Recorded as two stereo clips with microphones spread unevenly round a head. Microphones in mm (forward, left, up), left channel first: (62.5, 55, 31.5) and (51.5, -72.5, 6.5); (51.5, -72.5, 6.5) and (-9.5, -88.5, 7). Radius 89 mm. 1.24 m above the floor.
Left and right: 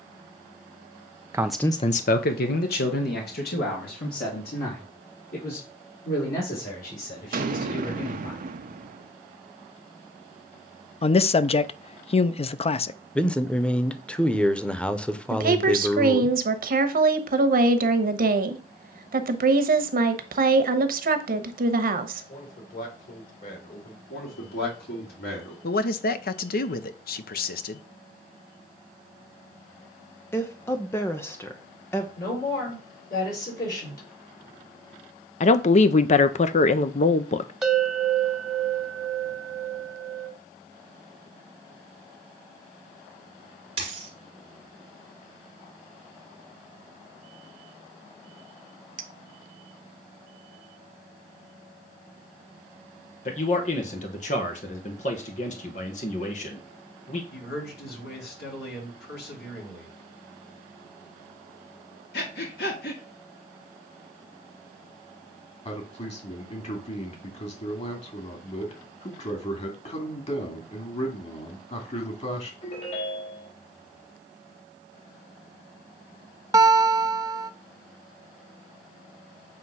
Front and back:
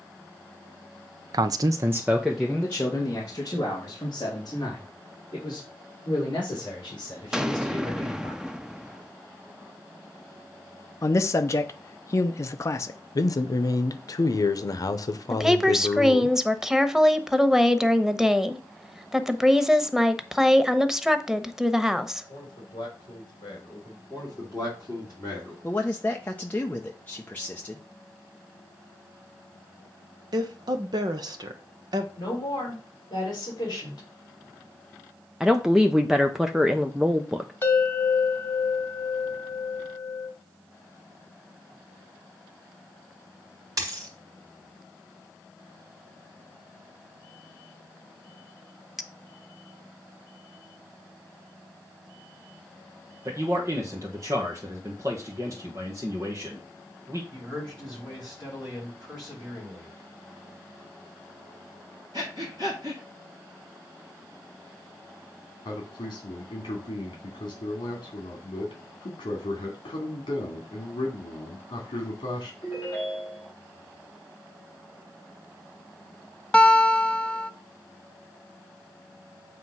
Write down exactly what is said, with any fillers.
Constance then spoke of giving the children the extra two hours from seven to nine. It was really necessary, she said, if she was to be living anymore. On this subject, Hume is the classic. Vincent remained two years in the house of Father The paper Devereux. Screens were carefully put away during the day, that the breezes might play unobstructed through the house. What is the black-clothed man? Well, what has that got to do with it? She persisted. If a barrister... If no more. That is sufficient. I don't believe we'd better put her in the roll book. That you are innocent of the charge that has been placed against you by insinuation. We... He urged his way steadily and perseveringly. Other policemen intervened because their lamps were not lit. Hoopdriver had cut him down and ridden on after the fashion.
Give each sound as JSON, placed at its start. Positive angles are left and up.
{"t": 1.3, "sound": "a man speaking", "azimuth_deg": -160, "distance_m": 0.6}
{"t": 7.3, "sound": "an explosion", "azimuth_deg": -90, "distance_m": 0.7}
{"t": 11.0, "sound": "a man speaking", "azimuth_deg": 40, "distance_m": 0.5}
{"t": 13.2, "sound": "a man speaking", "azimuth_deg": -5, "distance_m": 0.8}
{"t": 15.3, "sound": "a woman speaking", "azimuth_deg": -80, "distance_m": 1.1}
{"t": 22.3, "sound": "a man speaking", "azimuth_deg": 60, "distance_m": 3.5}
{"t": 24.1, "sound": "a man speaking", "azimuth_deg": 90, "distance_m": 2.5}
{"t": 25.6, "sound": "a man speaking", "azimuth_deg": 90, "distance_m": 0.7}
{"t": 30.3, "sound": "a woman speaking", "azimuth_deg": 165, "distance_m": 0.7}
{"t": 32.2, "sound": "a woman speaking", "azimuth_deg": 75, "distance_m": 5.5}
{"t": 35.4, "sound": "a woman speaking", "azimuth_deg": 110, "distance_m": 0.5}
{"t": 37.6, "sound": "a bell", "azimuth_deg": 15, "distance_m": 1.1}
{"t": 43.8, "sound": "a dropped coin", "azimuth_deg": -160, "distance_m": 1.9}
{"t": 49.0, "sound": "a clink", "azimuth_deg": -80, "distance_m": 0.8}
{"t": 53.2, "sound": "a man speaking", "azimuth_deg": 135, "distance_m": 1.2}
{"t": 57.3, "sound": "a man speaking", "azimuth_deg": 100, "distance_m": 2.5}
{"t": 62.1, "sound": "breathing", "azimuth_deg": 120, "distance_m": 1.6}
{"t": 65.7, "sound": "a man speaking", "azimuth_deg": 45, "distance_m": 2.5}
{"t": 72.6, "sound": "a ringtone", "azimuth_deg": 60, "distance_m": 4.0}
{"t": 76.5, "sound": "a guitar", "azimuth_deg": -40, "distance_m": 0.5}